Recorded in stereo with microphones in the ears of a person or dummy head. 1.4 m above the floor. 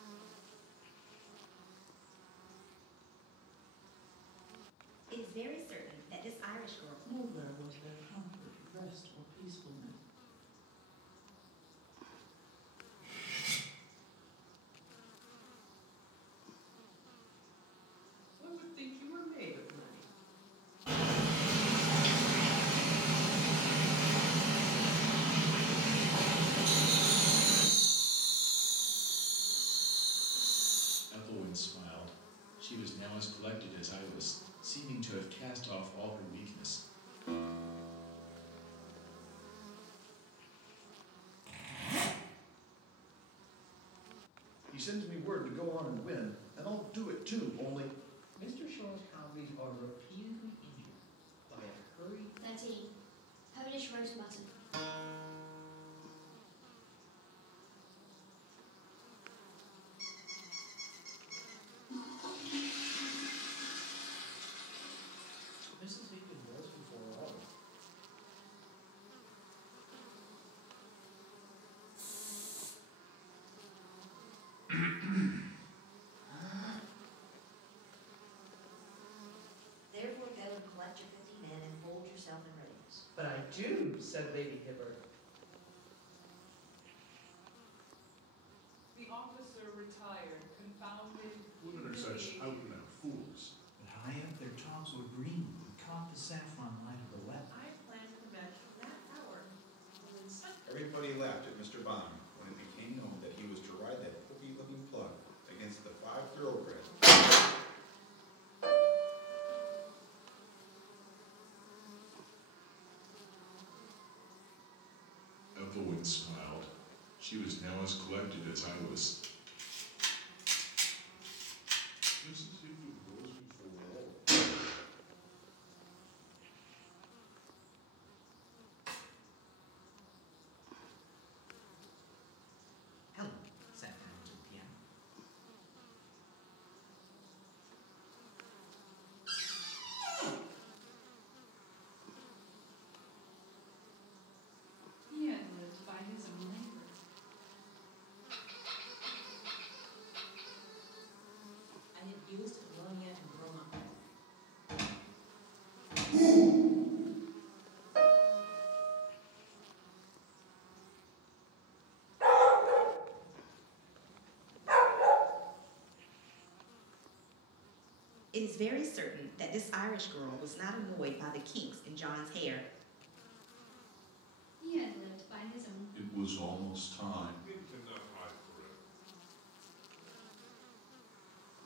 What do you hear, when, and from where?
5.1 s a woman speaking: 50° right (ahead or behind), 1.2 m
7.0 s a woman speaking: 30° right (ahead or behind), 1.1 m
13.0 s cutlery clinking: 60° right (ahead or behind), 1.1 m
18.4 s a woman speaking: 60° right (ahead or behind), 1.2 m
20.9 s boiling: 20° right (ahead or behind), 1.6 m
26.6 s laughter: 65° right (ahead or behind), 0.7 m
31.1 s a man speaking: 35° left (ahead or behind), 0.7 m
37.3 s a guitar: 20° left (ahead or behind), 0.6 m
41.5 s a zipper: 15° right (ahead or behind), 1.6 m
44.7 s a man speaking: 5° right (ahead or behind), 0.7 m
48.4 s a man speaking: 50° left (ahead or behind), 1.0 m
52.4 s a woman speaking: 40° right (ahead or behind), 0.6 m
54.7 s a guitar: 60° right (ahead or behind), 0.5 m
60.0 s a squeak: 60° right (ahead or behind), 1.2 m
61.9 s a toilet flushing: 45° left (ahead or behind), 0.5 m
65.8 s a man speaking: 75° right (ahead or behind), 1.1 m
72.0 s a hiss: 20° right (ahead or behind), 0.6 m
74.7 s breathing: 80° right, 1.0 m
79.9 s a woman speaking: 80° right, 1.1 m
83.2 s a woman speaking: 15° right (ahead or behind), 1.3 m
88.9 s a woman speaking: 15° right (ahead or behind), 0.8 m
91.6 s a man speaking: 15° right (ahead or behind), 0.6 m
93.8 s a man speaking: 35° left (ahead or behind), 0.7 m
97.5 s a woman speaking: 45° right (ahead or behind), 0.8 m
100.7 s a man speaking: 55° left (ahead or behind), 0.6 m
107.0 s a door slam: centre (ahead or behind), 0.9 m
108.6 s a piano: 85° right, 1.1 m
115.5 s a man speaking: 65° right (ahead or behind), 0.7 m
119.2 s a camera shutter: 85° right, 0.7 m
122.2 s a man speaking: 15° left (ahead or behind), 0.7 m
124.3 s a gunshot: 65° right (ahead or behind), 1.1 m
128.9 s a drawer: 50° right (ahead or behind), 0.9 m
133.1 s a man speaking: 70° left (ahead or behind), 0.5 m
139.3 s a cupboard door: 20° right (ahead or behind), 1.5 m
145.1 s a woman speaking: 25° right (ahead or behind), 1.1 m
148.3 s a squeak: 50° right (ahead or behind), 0.6 m
151.9 s a woman speaking: 50° left (ahead or behind), 0.9 m
153.7 s a cupboard door: 15° right (ahead or behind), 1.5 m
156.1 s a shout: 70° right (ahead or behind), 0.5 m
157.9 s a piano: 75° right (ahead or behind), 0.7 m
162.2 s a dog barking: 25° right (ahead or behind), 1.6 m
168.3 s a woman speaking: 60° right (ahead or behind), 0.6 m
174.6 s a woman speaking: 55° left (ahead or behind), 1.0 m
175.9 s a man speaking: 25° left (ahead or behind), 1.0 m
177.4 s a man speaking: 40° left (ahead or behind), 0.9 m